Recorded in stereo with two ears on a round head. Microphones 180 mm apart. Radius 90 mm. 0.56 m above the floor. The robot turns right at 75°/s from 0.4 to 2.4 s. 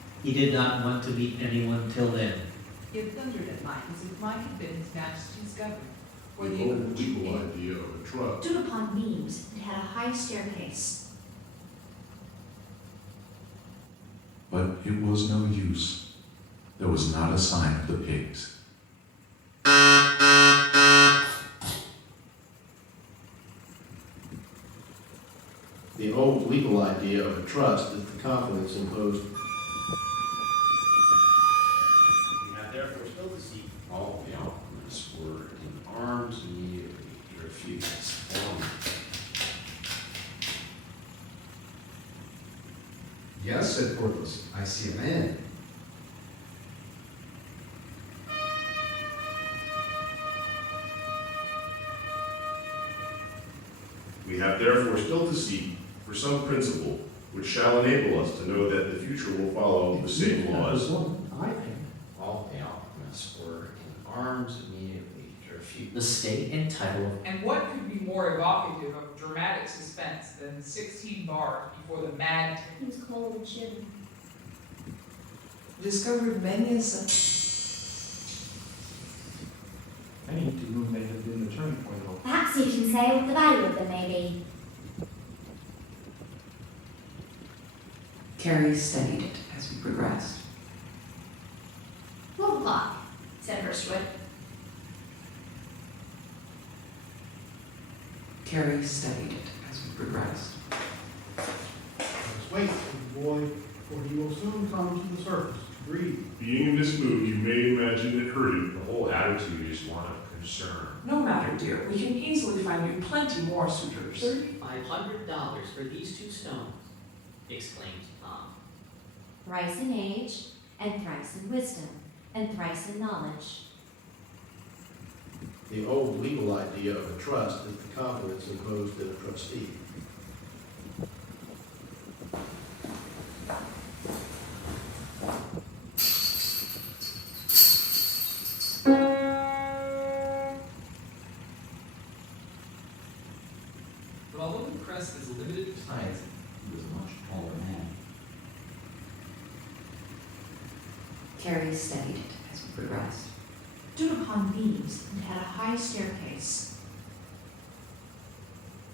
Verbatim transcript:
He did not want to meet anyone till then. It thundered at Mike as if Mike had been His Majesty's governor. Or the old people idea of a truck stood upon beams that had a high staircase. But it was no use. There was not a sign of the pigs. The old legal idea of a trust is the confidence imposed. We have therefore still to see all the elements were in arms immediately to refute this form. Yes, said Porthos, I see a man. We have therefore still to seek for some principle which shall enable us to know that the future will follow the same laws. I think all the alchemists were in arms immediately to refute the state and title. And what could be more evocative of dramatic suspense than the sixteen bars before the mad? He was cold and shivering. Discovered many a Many to whom they have been the turning point of. Perhaps you can say what the value of them may be. Carrie studied it as we progressed. Twelve o'clock, said Hurstwood. Carrie studied it as we progressed. Let us wait for the boy, for he will soon come to the surface to breathe. Being in this mood, you may imagine it hurt him. The whole attitude is one of concern. No matter, dear. We can easily find you plenty more suitors. Thirty-five hundred dollars for these two stones, exclaimed Tom. Thrice in age, and thrice in wisdom, and thrice in knowledge. The old legal idea of a trust is the confidence imposed in a trustee. But although the crest is limited in size, he was a much taller man. Carrie studied it as we progressed. Stood upon beams and had a high staircase.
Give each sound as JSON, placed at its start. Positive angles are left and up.
{"t": 0.2, "sound": "a man speaking", "azimuth_deg": 35, "distance_m": 0.7}
{"t": 2.9, "sound": "a woman speaking", "side_deg": 40, "distance_m": 1.6}
{"t": 6.4, "sound": "a man speaking", "side_deg": 35, "distance_m": 1.5}
{"t": 8.4, "sound": "a woman speaking", "side_deg": -10, "distance_m": 1.0}
{"t": 14.5, "sound": "a man speaking", "side_deg": 30, "distance_m": 0.6}
{"t": 19.6, "sound": "an alarm", "side_deg": -50, "distance_m": 0.7}
{"t": 21.2, "sound": "writing", "side_deg": 20, "distance_m": 1.9}
{"t": 26.0, "sound": "a man speaking", "side_deg": 15, "distance_m": 1.2}
{"t": 29.3, "sound": "a flute", "side_deg": -20, "distance_m": 0.7}
{"t": 32.4, "sound": "a man speaking", "side_deg": 30, "distance_m": 1.7}
{"t": 33.9, "sound": "a man speaking", "side_deg": 30, "distance_m": 0.7}
{"t": 37.8, "sound": "crumpling", "side_deg": -40, "distance_m": 0.5}
{"t": 43.4, "sound": "a man speaking", "side_deg": 25, "distance_m": 1.7}
{"t": 48.3, "sound": "a trumpet", "side_deg": -45, "distance_m": 0.9}
{"t": 54.2, "sound": "a man speaking", "side_deg": -30, "distance_m": 1.5}
{"t": 59.9, "sound": "a man speaking", "side_deg": -10, "distance_m": 0.7}
{"t": 62.2, "sound": "a man speaking", "side_deg": 45, "distance_m": 1.4}
{"t": 65.9, "sound": "a man speaking", "side_deg": 25, "distance_m": 0.7}
{"t": 67.2, "sound": "a woman speaking", "side_deg": 40, "distance_m": 1.2}
{"t": 72.8, "sound": "a woman speaking", "side_deg": -10, "distance_m": 1.1}
{"t": 75.8, "sound": "a woman speaking", "side_deg": -10, "distance_m": 1.2}
{"t": 77.1, "sound": "a chime", "side_deg": -20, "distance_m": 0.8}
{"t": 80.3, "sound": "a man speaking", "side_deg": 5, "distance_m": 0.8}
{"t": 82.2, "sound": "a woman speaking", "side_deg": -10, "distance_m": 0.8}
{"t": 88.4, "sound": "a woman speaking", "side_deg": -10, "distance_m": 0.8}
{"t": 92.4, "sound": "a woman speaking", "side_deg": 45, "distance_m": 0.8}
{"t": 98.5, "sound": "a woman speaking", "side_deg": 50, "distance_m": 1.0}
{"t": 100.7, "sound": "footsteps", "side_deg": 5, "distance_m": 0.5}
{"t": 102.2, "sound": "a man speaking", "side_deg": 15, "distance_m": 1.7}
{"t": 106.4, "sound": "a man speaking", "side_deg": 35, "distance_m": 1.6}
{"t": 108.7, "sound": "a man speaking", "side_deg": -30, "distance_m": 1.6}
{"t": 111.0, "sound": "a woman speaking", "side_deg": 20, "distance_m": 1.8}
{"t": 114.2, "sound": "a man speaking", "side_deg": -20, "distance_m": 1.1}
{"t": 119.5, "sound": "a woman speaking", "side_deg": -15, "distance_m": 0.6}
{"t": 125.7, "sound": "a man speaking", "side_deg": 40, "distance_m": 1.1}
{"t": 132.3, "sound": "footsteps", "side_deg": -30, "distance_m": 0.6}
{"t": 136.0, "sound": "a rattle", "side_deg": 10, "distance_m": 1.1}
{"t": 138.8, "sound": "a piano", "side_deg": -40, "distance_m": 0.8}
{"t": 144.3, "sound": "a man speaking", "side_deg": 0, "distance_m": 0.8}
{"t": 145.7, "sound": "a man speaking", "side_deg": -25, "distance_m": 1.4}
{"t": 151.4, "sound": "a woman speaking", "side_deg": -10, "distance_m": 0.7}
{"t": 154.0, "sound": "a woman speaking", "side_deg": -20, "distance_m": 0.8}